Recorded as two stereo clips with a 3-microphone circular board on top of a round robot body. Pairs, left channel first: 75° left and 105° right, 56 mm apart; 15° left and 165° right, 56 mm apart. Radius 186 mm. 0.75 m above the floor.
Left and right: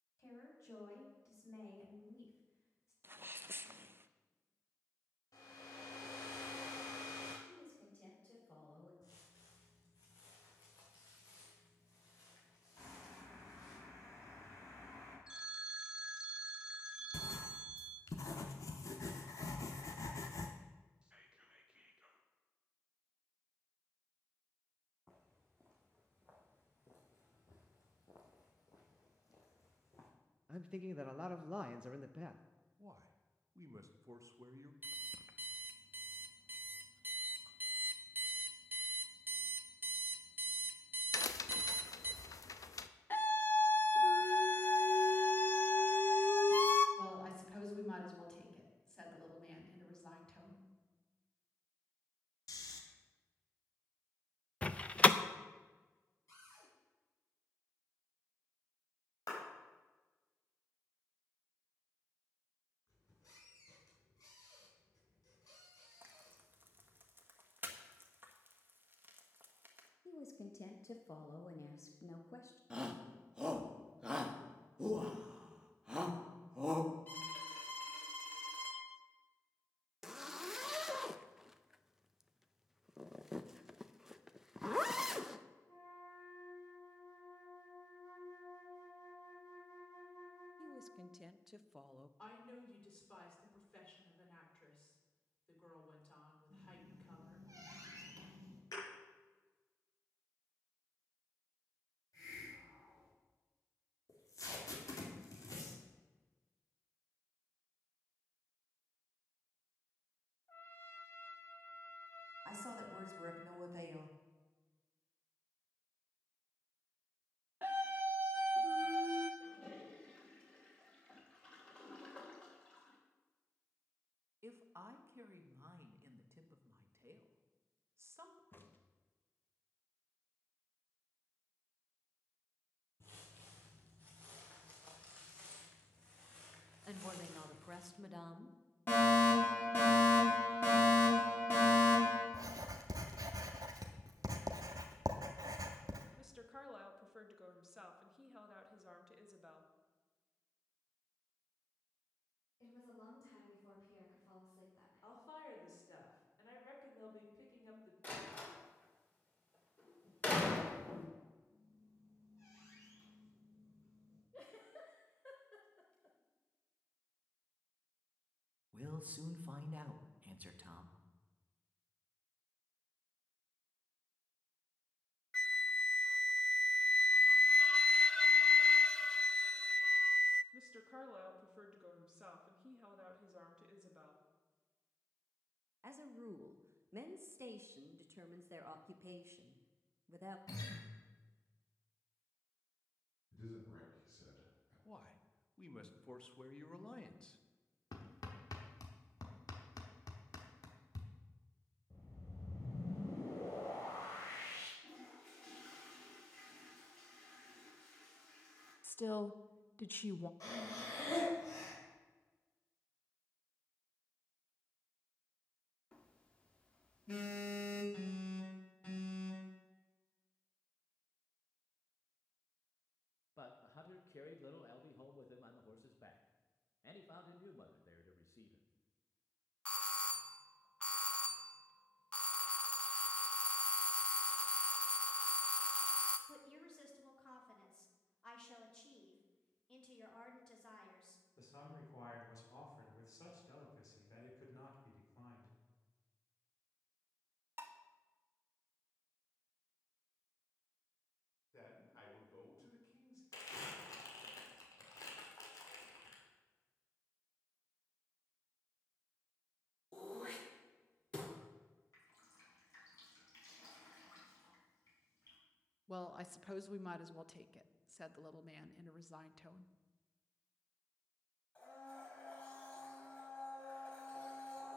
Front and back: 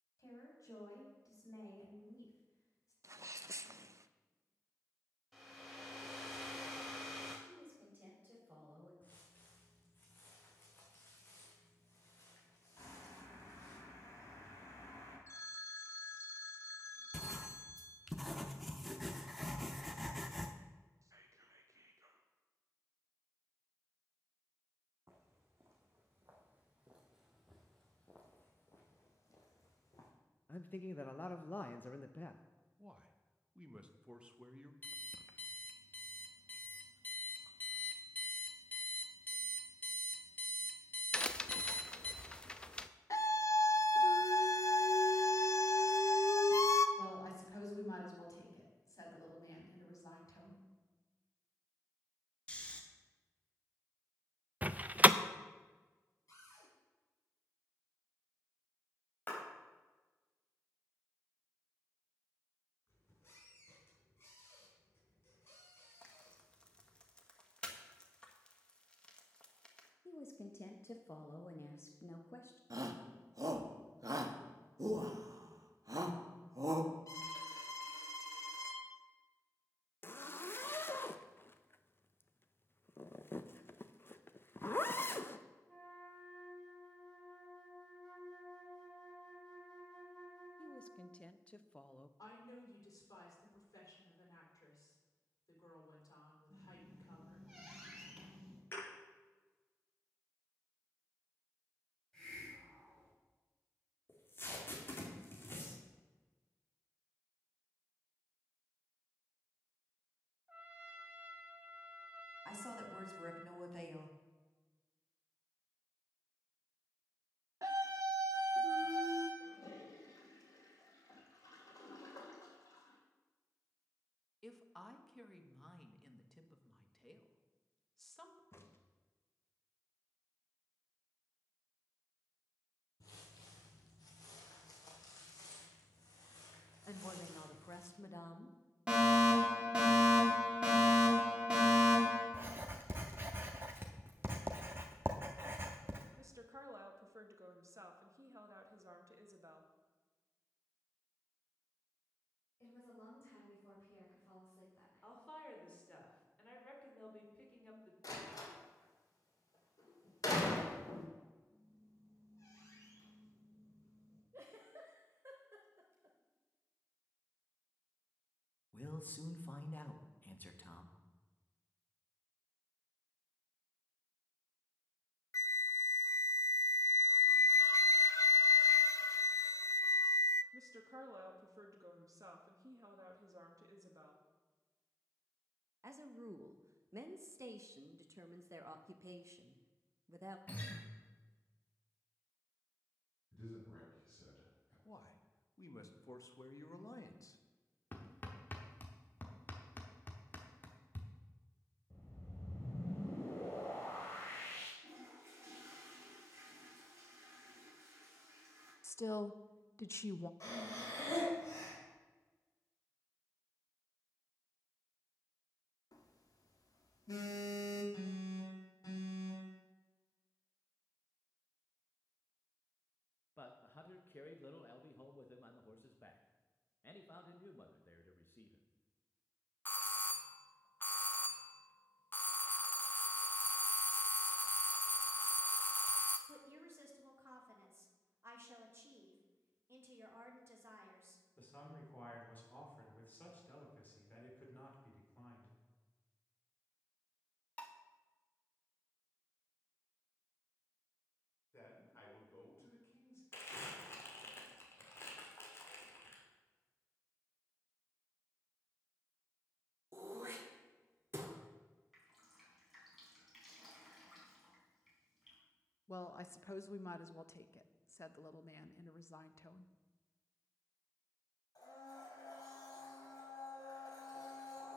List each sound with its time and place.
0.2 s a woman speaking: 40° left, 5 m
3.0 s a sneeze: 145° right, 0.8 m
5.3 s a hair dryer: 105° left, 0.6 m
7.5 s a woman speaking: 135° left, 5.5 m
9.0 s footsteps: 75° left, 2 m; by 13.8 s 60° left, 6 m
12.8 s a bird: 40° left, 4.5 m
15.3 s a phone ringing: 30° right, 0.9 m
17.1 s writing: 105° left, 0.6 m
21.0 s whispering: 175° right, 1.1 m
25.1 s footsteps: 155° left, 3.5 m; by 30.1 s 40° left, 3.5 m
30.5 s a man speaking: 35° right, 0.7 m
32.8 s a man speaking: 95° right, 0.9 m
34.8 s an alarm clock: 50° right, 0.6 m
41.1 s a crack: 90° left, 0.6 m
43.1 s a scream: 25° left, 0.8 m
47.0 s a woman speaking: straight ahead, 3.5 m
52.5 s snoring: 85° left, 1.2 m
54.6 s a door slam: 135° left, 0.7 m
56.3 s a cupboard door: 45° left, 6 m
59.3 s a clap: 75° left, 4.5 m
62.9 s a squeak: 65° left, 4 m
66.0 s frying: 55° right, 1.7 m
70.0 s a woman speaking: 55° left, 1.1 m
72.7 s a shout: straight behind, 1.3 m
77.1 s a violin: 20° left, 2.5 m
80.0 s a zipper: 25° right, 0.8 m
85.7 s a flute: 100° left, 3.5 m
90.6 s a woman speaking: 30° right, 0.9 m
92.2 s a woman speaking: 10° left, 4 m
96.5 s a squeak: 90° right, 2 m
98.7 s a thud: 70° left, 7 m
102.1 s a hiss: 90° left, 6.5 m
104.1 s tape being pulled: 65° left, 2.5 m
110.5 s a trumpet: 125° left, 1.2 m
112.5 s a woman speaking: 75° right, 2 m
117.6 s a scream: 155° right, 0.9 m
119.4 s a toilet flushing: 5° left, 3 m
124.4 s a woman speaking: 70° right, 1.6 m
128.5 s a crack: 35° left, 1.4 m
133.0 s footsteps: 30° left, 1.0 m; by 137.9 s straight ahead, 3.5 m
136.9 s a woman speaking: 20° right, 1.3 m
138.9 s a fire alarm: 120° left, 3.5 m
142.3 s writing: 110° right, 0.5 m
146.2 s a woman speaking: 175° left, 1.6 m
152.6 s a woman speaking: 60° left, 4.5 m
155.0 s a woman speaking: 85° left, 3 m
158.0 s a door slam: 15° left, 3 m
161.5 s a squeak: 45° left, 4 m
164.3 s a giggle: 150° left, 0.7 m
168.7 s a man speaking: 45° right, 1.4 m
175.3 s a flute: straight ahead, 0.6 m
180.5 s a woman speaking: straight behind, 1.2 m
185.8 s a woman speaking: 140° right, 0.9 m
190.5 s a guitar: 75° left, 1.6 m
193.3 s a man speaking: 90° left, 6.5 m
194.8 s a man speaking: straight ahead, 1.3 m
197.9 s hammering: 70° left, 1.1 m
201.9 s a whoosh: 55° left, 0.5 m
204.8 s a toilet flushing: 145° left, 3 m
208.8 s a woman speaking: 35° left, 0.8 m
210.4 s breathing: 50° left, 5 m
215.9 s a phone buzzing: 5° left, 1.4 m
217.9 s an alarm: 10° left, 4.5 m
223.4 s a man speaking: 60° left, 1.1 m
229.7 s a doorbell: 20° left, 1.3 m
236.3 s a woman speaking: 150° left, 2.5 m
241.4 s a man speaking: 75° left, 3.5 m
247.6 s dishes clattering: 55° right, 0.9 m
251.5 s a man speaking: 55° left, 4.5 m
253.3 s crumpling: 60° left, 2.5 m
259.9 s throat clearing: 150° left, 1.8 m
261.9 s dripping: 105° left, 5 m
265.9 s a woman speaking: 20° right, 0.8 m
271.6 s a blender: 10° left, 5.5 m